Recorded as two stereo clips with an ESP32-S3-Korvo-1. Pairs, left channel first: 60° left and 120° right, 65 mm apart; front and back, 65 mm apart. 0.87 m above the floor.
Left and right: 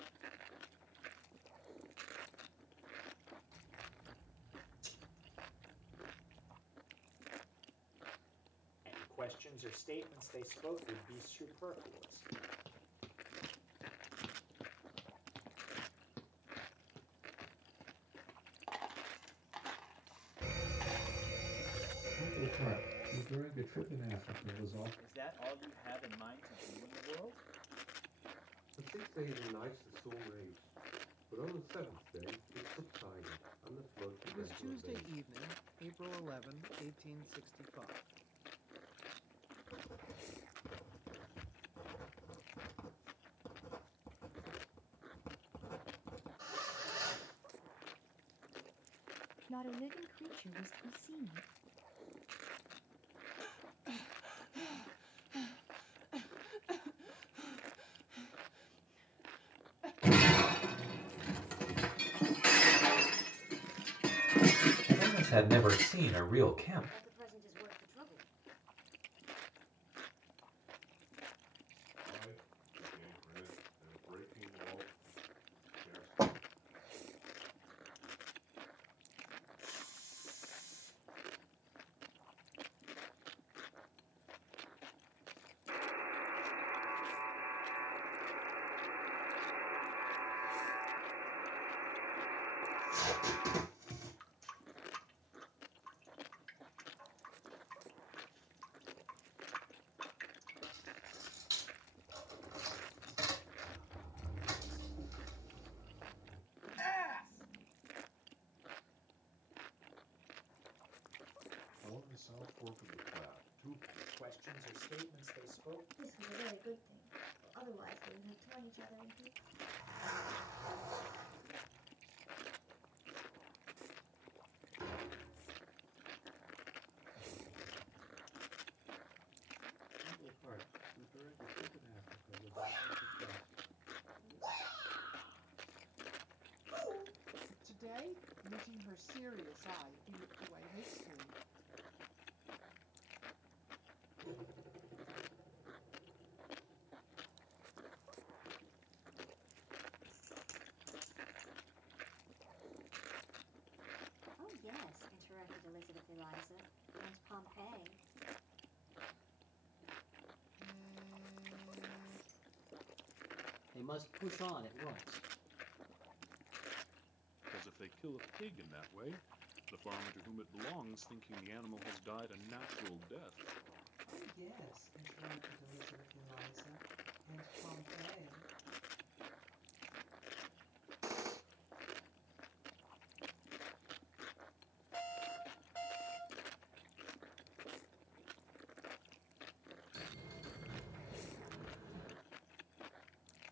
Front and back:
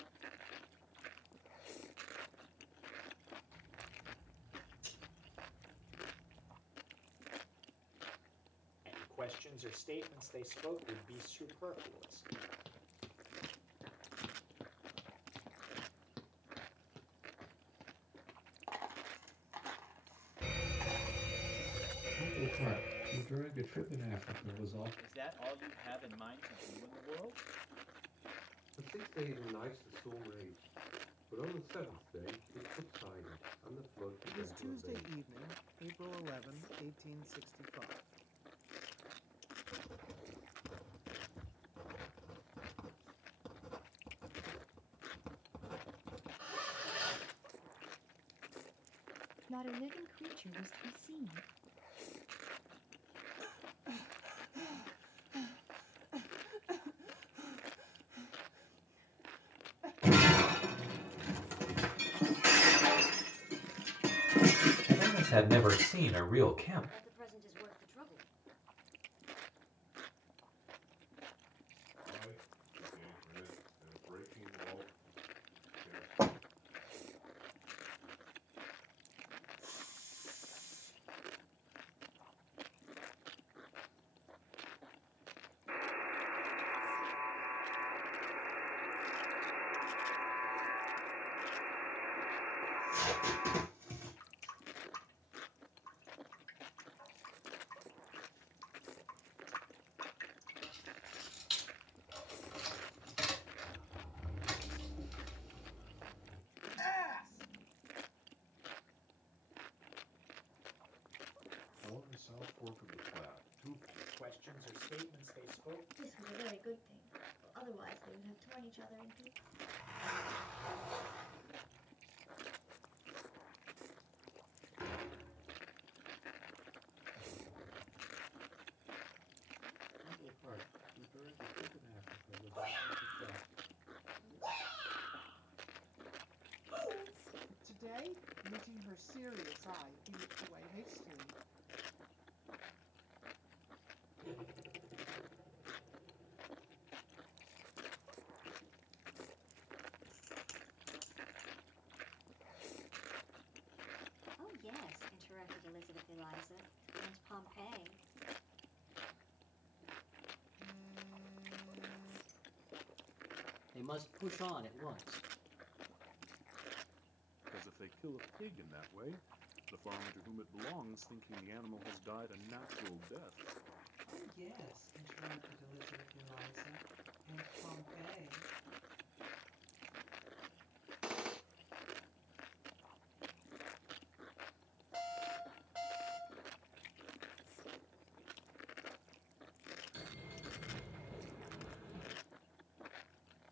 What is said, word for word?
Any questions or statements they spoke would be superfluous. During a trip in Africa was all. Is that all you have in mind to do in the world? The six days and nights the storm raged, but on the seventh day it subsided and the flood. It was Tuesday evening, April eleventh, eighteen sixty-five. Not a living creature was to be seen. Had never seen a real camel. That the present is worth the trouble. I gave red and a breaking wall. Along the south fork of the Platte, two any questions or statements they spoke. This was a very good thing. Otherwise they would have torn each other in pieces. People apart, who during the trip in Africa lived all success. Today, meeting her serious eye, he looked away hastily. Oh yes, interrupted Elizabeth Eliza, and Pompeii. They must push on at once. Because if they kill a pig in that way, the farmer to whom it belongs, thinking the animal has died a natural death. Oh yes, interrupted Elizabeth Eliza, and Pompeii.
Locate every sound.
3.5 s scissors: 125° right, 4.5 m
8.8 s a man speaking: 115° left, 2.5 m
12.3 s running footsteps: 110° right, 1.3 m; by 18.4 s 100° left, 2.5 m
18.7 s a dropped coin: 170° left, 0.9 m
20.4 s a fire alarm: 105° right, 4.5 m
22.2 s a man speaking: 95° right, 6.5 m
25.0 s a man speaking: 80° left, 1.1 m
28.8 s a man speaking: 90° right, 3 m
34.3 s a man speaking: straight behind, 0.5 m
39.7 s writing: 105° left, 2 m
46.4 s a zipper: 115° right, 3.5 m
49.5 s a woman speaking: 115° left, 1.0 m
53.4 s breathing: 145° left, 0.9 m
60.0 s breaking glass: 135° left, 2.5 m
64.9 s a man speaking: 140° right, 5.5 m
66.9 s a woman speaking: 85° right, 2 m
72.0 s a man speaking: 145° right, 3.5 m
76.2 s a door slam: 140° right, 0.9 m
79.6 s a hiss: 140° right, 3.5 m
85.7 s a buzzer: 125° right, 4 m
92.6 s tape being pulled: 130° right, 5.5 m
94.2 s a running tap: 20° right, 1.7 m
100.6 s keys jangling: 100° right, 5.5 m
106.7 s a shout: 10° left, 1.8 m
111.8 s a man speaking: 125° right, 5.5 m
113.9 s a man speaking: 120° right, 4.5 m
116.0 s a woman speaking: 95° right, 6 m
119.4 s a zipper: 110° right, 5 m
124.8 s dishes clattering: 140° right, 6 m
127.2 s an explosion: 140° right, 3 m
130.0 s a man speaking: 115° left, 2.5 m
132.5 s a shout: 120° right, 8 m
137.5 s a woman speaking: 140° right, 1.8 m
144.2 s cutlery clinking: 120° right, 6.5 m
150.1 s a crack: 85° right, 4 m
154.4 s a woman speaking: 80° right, 2.5 m
160.6 s a phone buzzing: 135° right, 3.5 m
162.3 s a clink: 95° right, 4.5 m
163.7 s a man speaking: 85° left, 1.6 m
167.5 s a man speaking: 145° left, 0.6 m
174.1 s a woman speaking: 130° right, 8 m
181.0 s a gunshot: 110° right, 0.6 m
184.9 s an alarm: 115° left, 2.5 m
189.9 s a bell: 120° right, 5.5 m